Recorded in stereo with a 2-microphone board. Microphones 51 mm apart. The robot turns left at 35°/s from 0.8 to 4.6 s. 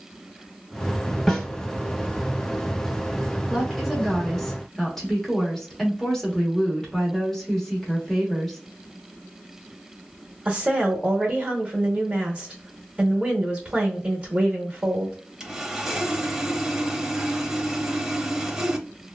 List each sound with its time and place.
1.3 s a snare drum: 5° left (ahead or behind), 1.4 m; by 1.5 s 10° left (ahead or behind), 1.4 m
3.5 s a woman speaking: 5° right (ahead or behind), 0.9 m; by 8.6 s 5° left (ahead or behind), 0.9 m
10.4 s a woman speaking: 25° right (ahead or behind), 0.9 m
15.4 s sawing: 15° right (ahead or behind), 0.5 m